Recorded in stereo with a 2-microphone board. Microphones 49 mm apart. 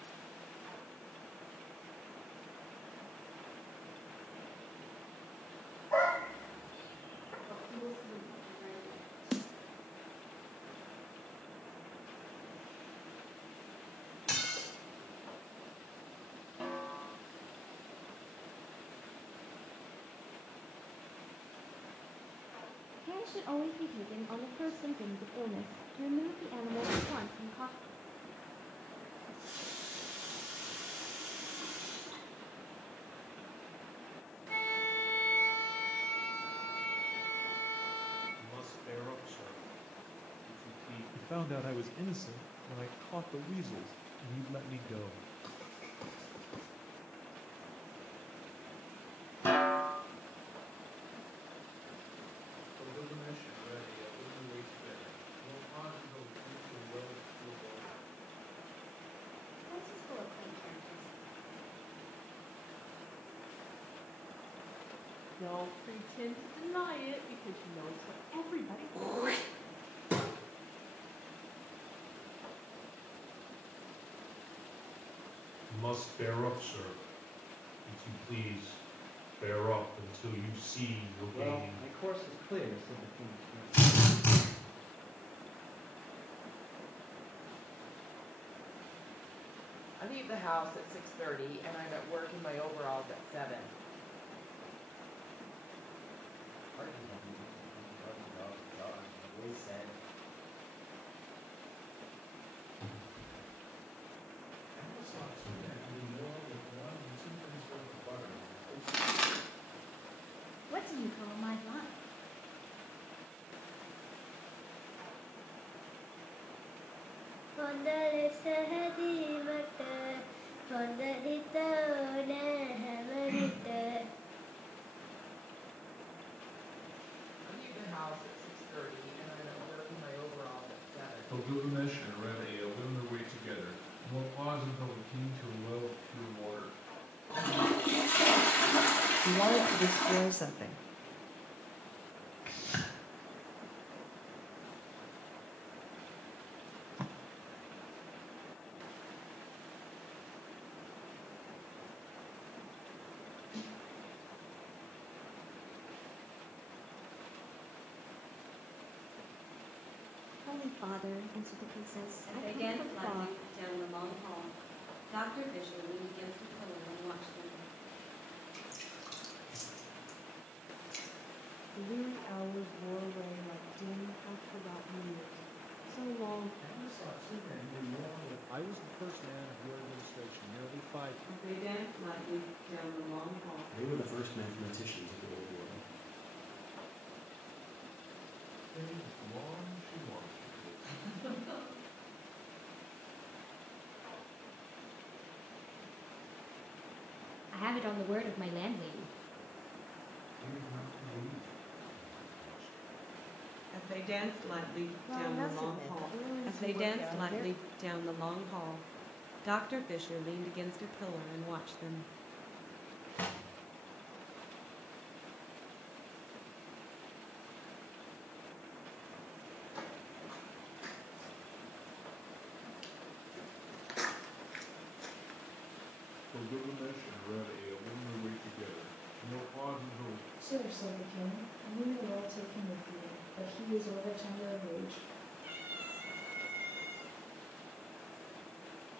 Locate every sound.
5.9 s a dog barking: 50° left (ahead or behind), 1.5 m
7.5 s a woman speaking: 10° left (ahead or behind), 2.5 m
9.3 s a snare drum: 10° right (ahead or behind), 0.5 m
14.3 s dishes clattering: 10° left (ahead or behind), 2 m
16.6 s a snare drum: 15° right (ahead or behind), 1.1 m
23.1 s a woman speaking: 25° right (ahead or behind), 0.5 m
26.7 s a whoosh: 35° right (ahead or behind), 2.5 m
29.2 s a running tap: 25° right (ahead or behind), 1.7 m
34.5 s a violin: 35° left (ahead or behind), 1.1 m
38.4 s a man speaking: 15° left (ahead or behind), 1.2 m
41.1 s a man speaking: 15° left (ahead or behind), 0.7 m
45.4 s writing: 20° left (ahead or behind), 2 m
49.5 s a snare drum: 45° left (ahead or behind), 3 m
52.8 s a man speaking: 15° right (ahead or behind), 4.5 m
59.6 s a woman speaking: 30° left (ahead or behind), 2.5 m
65.4 s a woman speaking: 35° left (ahead or behind), 1.0 m
69.0 s throat clearing: 30° right (ahead or behind), 1.3 m
75.7 s a man speaking: 20° left (ahead or behind), 2.5 m
81.3 s a man speaking: 20° left (ahead or behind), 1.5 m
83.7 s a drill: 45° left (ahead or behind), 2.5 m
90.0 s a woman speaking: 30° left (ahead or behind), 1.0 m
96.7 s a man speaking: 40° left (ahead or behind), 2.5 m
102.8 s a cupboard door: 25° left (ahead or behind), 1.5 m
104.7 s a man speaking: 15° right (ahead or behind), 4 m
108.9 s a pop: 15° left (ahead or behind), 1.4 m
110.7 s a woman speaking: 40° left (ahead or behind), 1.1 m
117.6 s singing: 5° right (ahead or behind), 0.9 m
123.3 s throat clearing: centre (ahead or behind), 3.5 m
127.4 s a woman speaking: 5° left (ahead or behind), 3.5 m
131.3 s a man speaking: 15° right (ahead or behind), 5.5 m
137.3 s a toilet flushing: 40° left (ahead or behind), 1.3 m
139.2 s a woman speaking: 35° left (ahead or behind), 0.6 m
142.5 s a whoosh: 30° left (ahead or behind), 1.8 m
146.7 s tape being pulled: 40° right (ahead or behind), 0.5 m
153.5 s a snare drum: 5° right (ahead or behind), 2.5 m
160.5 s a woman speaking: 40° right (ahead or behind), 0.8 m
162.3 s a woman speaking: 15° right (ahead or behind), 2.5 m
168.5 s dripping: 5° left (ahead or behind), 1.4 m
171.8 s a woman speaking: 65° left (ahead or behind), 0.8 m
176.6 s a man speaking: 10° left (ahead or behind), 3.5 m
178.5 s a man speaking: 45° right (ahead or behind), 0.6 m
181.3 s a woman speaking: 40° right (ahead or behind), 3 m
183.7 s a man speaking: 55° left (ahead or behind), 1.3 m
188.7 s a man speaking: 10° left (ahead or behind), 1.5 m
190.8 s a giggle: 5° right (ahead or behind), 4 m
197.5 s a woman speaking: 25° right (ahead or behind), 1.1 m
200.4 s a man speaking: 5° left (ahead or behind), 2 m
203.7 s a woman speaking: 5° right (ahead or behind), 1.6 m
205.1 s a woman speaking: 20° left (ahead or behind), 0.7 m
206.5 s a woman speaking: 5° right (ahead or behind), 0.6 m
213.2 s knocking: 40° left (ahead or behind), 0.8 m
219.8 s footsteps: 25° right (ahead or behind), 3 m; by 225.4 s 15° left (ahead or behind), 1.1 m
226.3 s a man speaking: 10° left (ahead or behind), 1.1 m
230.4 s a woman speaking: 20° right (ahead or behind), 5 m
235.4 s a cat meowing: 50° right (ahead or behind), 1.0 m